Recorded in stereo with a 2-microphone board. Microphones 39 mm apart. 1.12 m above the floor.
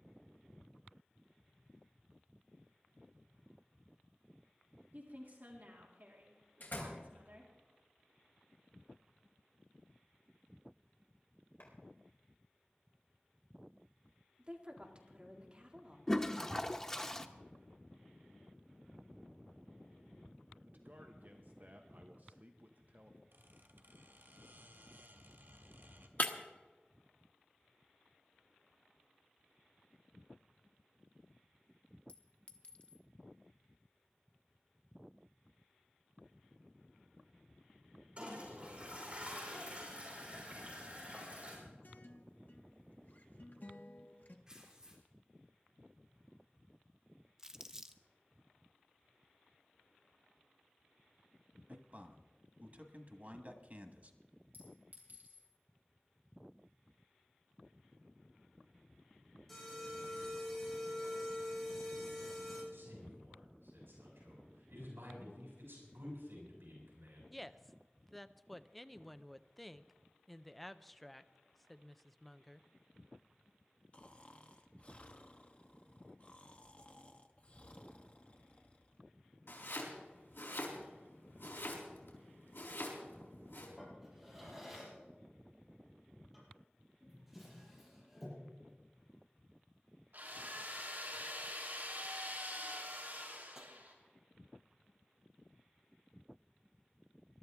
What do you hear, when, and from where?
4.9 s a woman speaking: 60° right (ahead or behind), 2.5 m
6.6 s a door slam: 55° left (ahead or behind), 4 m
11.6 s a clap: 65° left (ahead or behind), 4 m
14.4 s a woman speaking: 30° right (ahead or behind), 2 m
16.1 s a toilet flushing: 15° left (ahead or behind), 0.8 m
20.6 s a man speaking: 50° right (ahead or behind), 1.0 m
23.3 s a squeak: 65° right (ahead or behind), 1.6 m
26.2 s breaking glass: 50° left (ahead or behind), 1.0 m
32.1 s a clink: 35° left (ahead or behind), 1.0 m
38.2 s a toilet flushing: 35° right (ahead or behind), 5 m
41.8 s a guitar: 50° left (ahead or behind), 1.0 m
44.5 s tearing paper: 20° right (ahead or behind), 3.5 m
47.4 s crumpling: 15° right (ahead or behind), 0.8 m
51.7 s a man speaking: 45° right (ahead or behind), 1.2 m
54.5 s a clink: 55° right (ahead or behind), 5.5 m
59.5 s an alarm: 5° left (ahead or behind), 8.5 m
62.7 s a man speaking: 75° right (ahead or behind), 7 m
67.3 s a woman speaking: 5° left (ahead or behind), 0.5 m
73.9 s snoring: 35° left (ahead or behind), 0.9 m
79.5 s chopping: 80° left, 4 m
83.8 s a drawer: centre (ahead or behind), 8 m
90.1 s a drill: 55° right (ahead or behind), 3 m
93.5 s tapping: 15° right (ahead or behind), 3 m